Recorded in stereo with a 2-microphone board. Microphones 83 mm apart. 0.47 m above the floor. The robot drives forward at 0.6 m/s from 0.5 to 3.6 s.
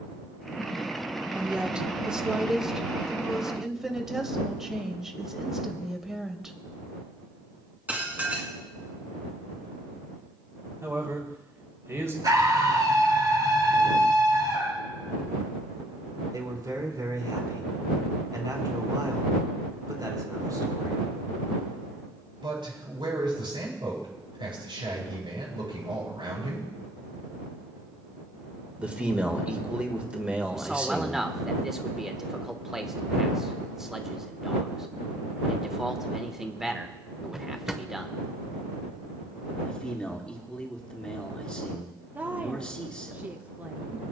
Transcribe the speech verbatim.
And yet the slightest, the most infinitesimal change is instantly apparent. However, these... They were very, very happy. And after a while, but that is another story. But where is the sandboat? Asked the Shaggy Man, looking all around him. The female, equally with the male, I saw well enough that this would be a difficult place to pass with sledges and dogs. In default of anything better, it would have to be done. The female, equally with the male, I see, nor cease, she exclaimed.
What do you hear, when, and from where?
1.4 s a woman speaking: 15° right (ahead or behind), 0.7 m; by 6.6 s 5° right (ahead or behind), 1.7 m
7.9 s dishes clattering: 20° right (ahead or behind), 3 m
10.8 s a man speaking: 35° right (ahead or behind), 2.5 m
12.2 s a scream: 50° right (ahead or behind), 4 m
16.3 s a man speaking: 55° right (ahead or behind), 3 m
22.4 s a man speaking: 80° right, 7.5 m
28.8 s a man speaking: 15° right (ahead or behind), 1.4 m
30.5 s a man speaking: 5° right (ahead or behind), 1.1 m
37.3 s a drawer: 5° right (ahead or behind), 0.8 m
39.6 s a man speaking: 10° left (ahead or behind), 1.3 m
42.1 s a woman speaking: 20° right (ahead or behind), 1.0 m